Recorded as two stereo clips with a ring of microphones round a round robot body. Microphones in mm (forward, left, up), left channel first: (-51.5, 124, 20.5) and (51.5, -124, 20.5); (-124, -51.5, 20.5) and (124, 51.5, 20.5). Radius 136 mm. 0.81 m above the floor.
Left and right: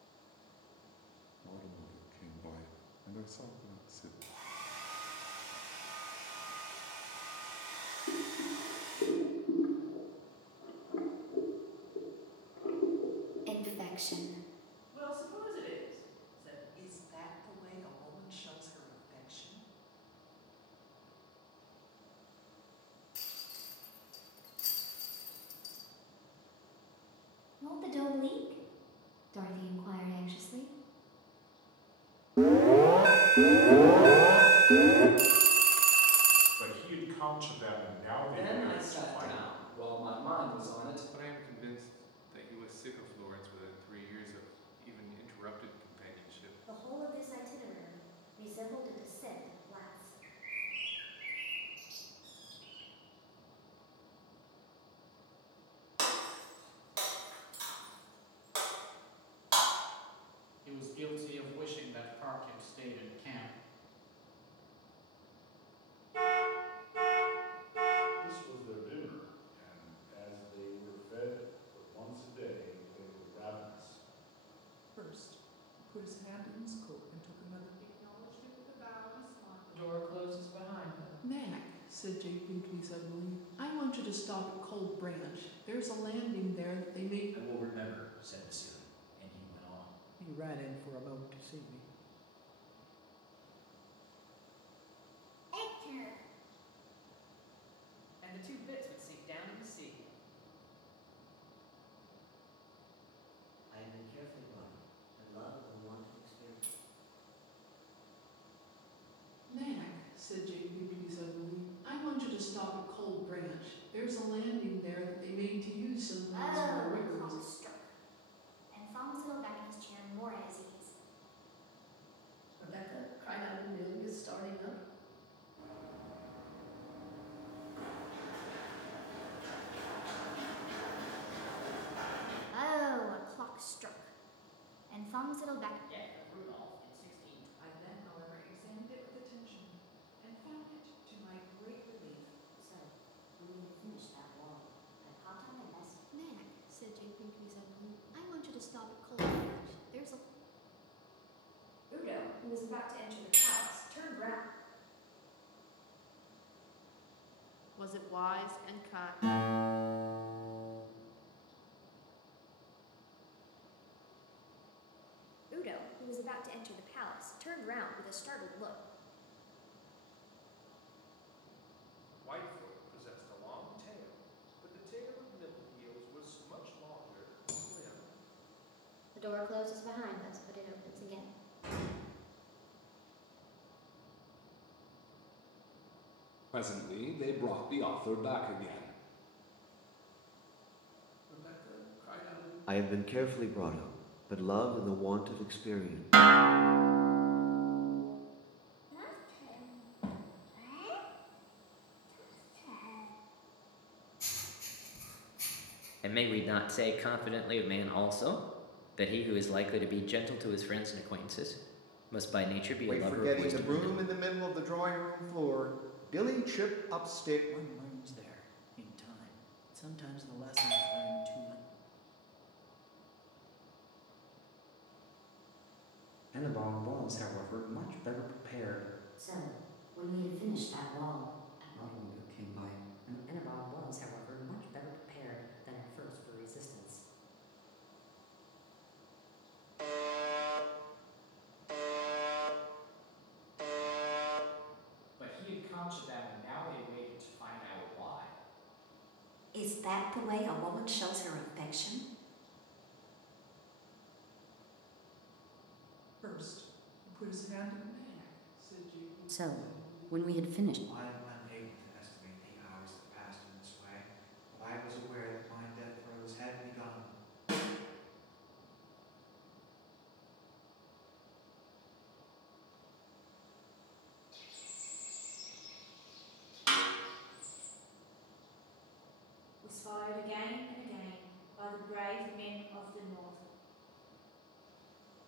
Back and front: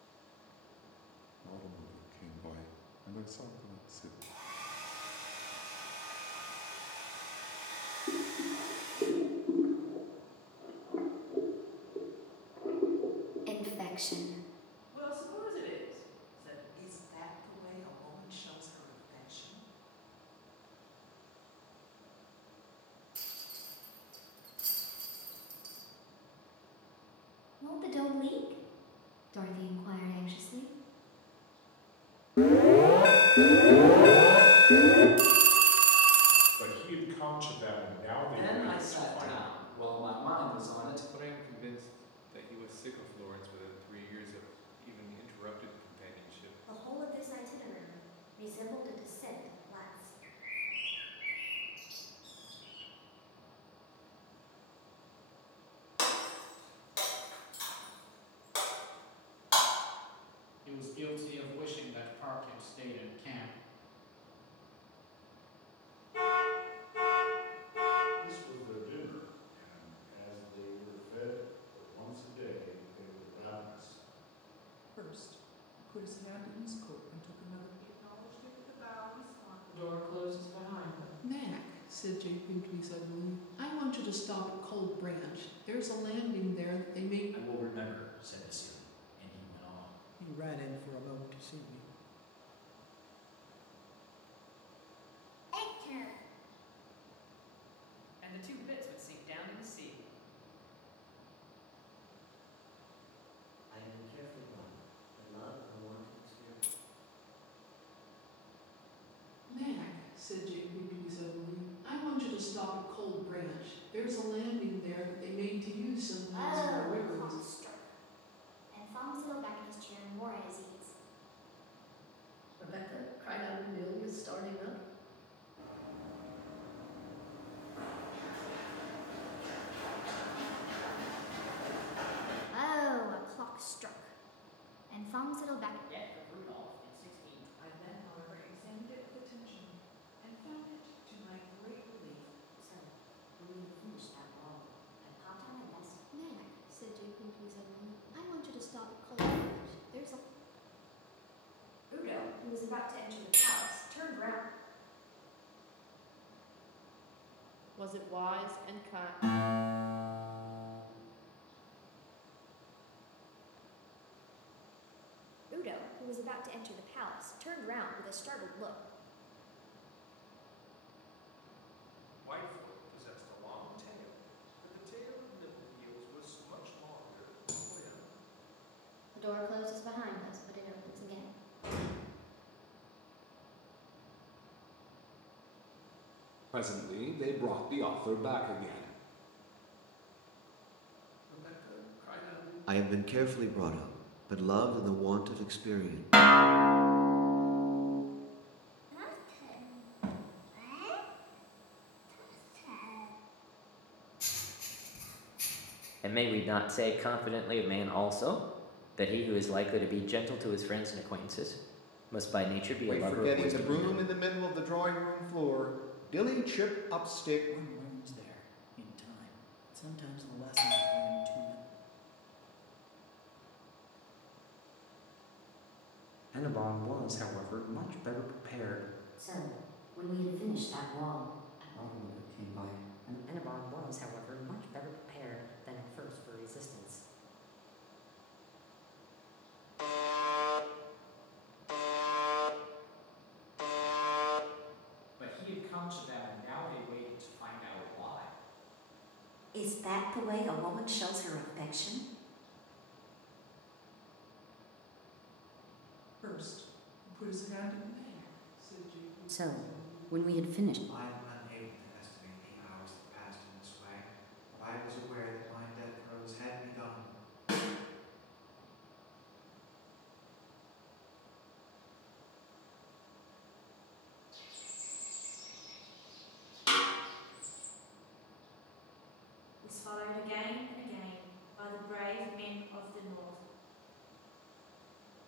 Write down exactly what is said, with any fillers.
automobile came by, and I saw God sit. Infection. Well, suppose it is. So is that the way a woman shows her affection? Won't the dough leak? Dorothy inquired anxiously. But he had come to them, and now they Then I sat down. Well, my mind was on it. But I am convinced that he was sick of Florence within three years of even interrupted companionship. The whole of this itinerary resembled a descent of glass. He was guilty of wishing that Park had stayed in camp. This was their dinner, and as they were fed but once a day, they were ravenous. First, he put his hand in his coat and took another bit. The door closes behind him. Mac, said J. Pinkley suddenly, I want you to stop at Cold Branch. There's a landing there that they make. I will remember, said Mister And he went on. You ran in for a moment to see me. Enter. And the two bits would sink down in the sea. I have been carefully brought. I love and want to experience. Mac, said J. Pinkley suddenly, I want you to stop at Cold Branch. There's a landing there that they made to use sometimes oh, for rivers. Monster. And Fong settled back in his chair more at his ease. Rebecca, Pineapple Mill is starting up. Oh, a clock struck. And Fong settled back. Death of Rudolph in sixteen. I then, however, examined it with attention and found it to my great relief. So, we need to finish that wall. I popped on my vest. Mac, said J. Pinkley suddenly, I want you to stop at Cold Branch. There's a... Udo, who was about to enter the house, turned round. Was it wise and kind? Udo, who was about to enter the palace, turned round with a startled look. Whitefoot possessed a long tail, but the tail of Nibelheels was much longer than Slim. The door closes behind us, but it opens again. Presently, they brought the author back again. I have been carefully brought up, but love and the want of experience. And may we not say confidently of man also, that he who is likely to be gentle to his friends and acquaintances must by nature be Wait a lover of wisdom. Wait, forgetting the broom in the middle of the drawing room floor, Billy tripped up stick. One learns there, in time. Sometimes the lesson is learned too much. Hennebon was, however, much better prepared. So, when we had finished that wall, an automobile came by. And Hennebon was, however, much better prepared than at first for resistance. But he had come to them, and now they waited to find out why. Is that the way a woman shows her affection? First, put his hand in the bag, said J. So, when we had finished. I am unable to estimate the hours that passed in this way, but I was aware that my death throes had begun. Was followed again and again by the brave men of the north.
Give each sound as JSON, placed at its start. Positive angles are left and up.
{"t": 1.4, "sound": "a man speaking", "azimuth_deg": 155, "distance_m": 0.7}
{"t": 4.2, "sound": "a hair dryer", "azimuth_deg": -55, "distance_m": 1.6}
{"t": 8.1, "sound": "boiling", "azimuth_deg": 125, "distance_m": 1.0}
{"t": 13.5, "sound": "a woman speaking", "azimuth_deg": -75, "distance_m": 0.9}
{"t": 14.9, "sound": "a woman speaking", "azimuth_deg": -105, "distance_m": 2.0}
{"t": 16.8, "sound": "a woman speaking", "azimuth_deg": -155, "distance_m": 1.9}
{"t": 23.1, "sound": "a rattle", "azimuth_deg": 95, "distance_m": 0.9}
{"t": 27.6, "sound": "a woman speaking", "azimuth_deg": -140, "distance_m": 1.3}
{"t": 32.4, "sound": "an alarm", "azimuth_deg": -135, "distance_m": 0.8}
{"t": 35.2, "sound": "a phone ringing", "azimuth_deg": -10, "distance_m": 0.6}
{"t": 36.6, "sound": "a man speaking", "azimuth_deg": -95, "distance_m": 1.7}
{"t": 38.4, "sound": "a man speaking", "azimuth_deg": -150, "distance_m": 3.0}
{"t": 41.1, "sound": "a man speaking", "azimuth_deg": -35, "distance_m": 0.9}
{"t": 46.7, "sound": "a woman speaking", "azimuth_deg": -145, "distance_m": 1.7}
{"t": 50.2, "sound": "a bird", "azimuth_deg": -90, "distance_m": 1.6}
{"t": 56.0, "sound": "breaking glass", "azimuth_deg": -110, "distance_m": 2.5}
{"t": 60.6, "sound": "a man speaking", "azimuth_deg": -95, "distance_m": 2.0}
{"t": 66.1, "sound": "an alarm", "azimuth_deg": -110, "distance_m": 2.5}
{"t": 68.2, "sound": "a man speaking", "azimuth_deg": -165, "distance_m": 2.5}
{"t": 75.0, "sound": "a woman speaking", "azimuth_deg": -105, "distance_m": 0.8}
{"t": 77.8, "sound": "a woman speaking", "azimuth_deg": -120, "distance_m": 3.0}
{"t": 79.7, "sound": "a woman speaking", "azimuth_deg": -80, "distance_m": 2.5}
{"t": 81.2, "sound": "a woman speaking", "azimuth_deg": -175, "distance_m": 1.1}
{"t": 87.3, "sound": "a man speaking", "azimuth_deg": -120, "distance_m": 1.8}
{"t": 90.2, "sound": "a man speaking", "azimuth_deg": -145, "distance_m": 0.7}
{"t": 95.5, "sound": "a child speaking", "azimuth_deg": -135, "distance_m": 0.8}
{"t": 98.2, "sound": "a man speaking", "azimuth_deg": -170, "distance_m": 1.2}
{"t": 103.7, "sound": "a man speaking", "azimuth_deg": -80, "distance_m": 2.5}
{"t": 106.6, "sound": "keys jangling", "azimuth_deg": -140, "distance_m": 0.5}
{"t": 109.5, "sound": "a woman speaking", "azimuth_deg": -65, "distance_m": 2.5}
{"t": 116.3, "sound": "a woman speaking", "azimuth_deg": -45, "distance_m": 2.0}
{"t": 122.6, "sound": "a woman speaking", "azimuth_deg": -65, "distance_m": 2.5}
{"t": 125.6, "sound": "running footsteps", "azimuth_deg": -60, "distance_m": 2.5}
{"t": 132.5, "sound": "a woman speaking", "azimuth_deg": -110, "distance_m": 0.8}
{"t": 135.9, "sound": "a man speaking", "azimuth_deg": 100, "distance_m": 1.3}
{"t": 137.6, "sound": "a woman speaking", "azimuth_deg": -90, "distance_m": 1.5}
{"t": 142.6, "sound": "a woman speaking", "azimuth_deg": -115, "distance_m": 3.0}
{"t": 146.1, "sound": "a woman speaking", "azimuth_deg": -50, "distance_m": 0.9}
{"t": 149.2, "sound": "a thud", "azimuth_deg": -170, "distance_m": 1.5}
{"t": 151.9, "sound": "a woman speaking", "azimuth_deg": -135, "distance_m": 3.0}
{"t": 153.3, "sound": "a bell", "azimuth_deg": -50, "distance_m": 2.5}
{"t": 157.8, "sound": "a woman speaking", "azimuth_deg": 85, "distance_m": 0.6}
{"t": 159.2, "sound": "a guitar", "azimuth_deg": -135, "distance_m": 3.0}
{"t": 165.5, "sound": "a woman speaking", "azimuth_deg": 75, "distance_m": 0.6}
{"t": 172.2, "sound": "a man speaking", "azimuth_deg": -165, "distance_m": 1.5}
{"t": 177.5, "sound": "a dropped coin", "azimuth_deg": 130, "distance_m": 0.7}
{"t": 179.2, "sound": "a woman speaking", "azimuth_deg": -15, "distance_m": 0.9}
{"t": 181.6, "sound": "an explosion", "azimuth_deg": -85, "distance_m": 3.0}
{"t": 186.5, "sound": "a man speaking", "azimuth_deg": 75, "distance_m": 0.6}
{"t": 191.3, "sound": "a woman speaking", "azimuth_deg": -175, "distance_m": 1.5}
{"t": 192.7, "sound": "a man speaking", "azimuth_deg": 30, "distance_m": 0.5}
{"t": 196.1, "sound": "a guitar", "azimuth_deg": -60, "distance_m": 0.8}
{"t": 198.9, "sound": "a child speaking", "azimuth_deg": 40, "distance_m": 0.7}
{"t": 204.2, "sound": "writing", "azimuth_deg": -170, "distance_m": 1.7}
{"t": 206.0, "sound": "a man speaking", "azimuth_deg": 130, "distance_m": 0.5}
{"t": 212.9, "sound": "a man speaking", "azimuth_deg": -120, "distance_m": 0.7}
{"t": 217.5, "sound": "a man speaking", "azimuth_deg": -155, "distance_m": 0.8}
{"t": 220.6, "sound": "a bell", "azimuth_deg": -115, "distance_m": 0.5}
{"t": 226.3, "sound": "a man speaking", "azimuth_deg": 175, "distance_m": 1.1}
{"t": 229.2, "sound": "a woman speaking", "azimuth_deg": -60, "distance_m": 2.5}
{"t": 231.7, "sound": "a man speaking", "azimuth_deg": -85, "distance_m": 1.8}
{"t": 233.3, "sound": "a man speaking", "azimuth_deg": 115, "distance_m": 1.0}
{"t": 239.8, "sound": "a buzzer", "azimuth_deg": -130, "distance_m": 0.5}
{"t": 245.2, "sound": "a man speaking", "azimuth_deg": 175, "distance_m": 1.5}
{"t": 249.5, "sound": "a woman speaking", "azimuth_deg": -60, "distance_m": 1.4}
{"t": 256.2, "sound": "a woman speaking", "azimuth_deg": -110, "distance_m": 2.0}
{"t": 257.9, "sound": "a woman speaking", "azimuth_deg": -40, "distance_m": 1.8}
{"t": 259.3, "sound": "a woman speaking", "azimuth_deg": -25, "distance_m": 0.5}
{"t": 260.9, "sound": "a man speaking", "azimuth_deg": -120, "distance_m": 3.0}
{"t": 267.5, "sound": "a snare drum", "azimuth_deg": -135, "distance_m": 2.5}
{"t": 274.3, "sound": "a bird", "azimuth_deg": 125, "distance_m": 1.6}
{"t": 276.7, "sound": "a snare drum", "azimuth_deg": -85, "distance_m": 2.0}
{"t": 279.6, "sound": "a woman speaking", "azimuth_deg": -140, "distance_m": 2.5}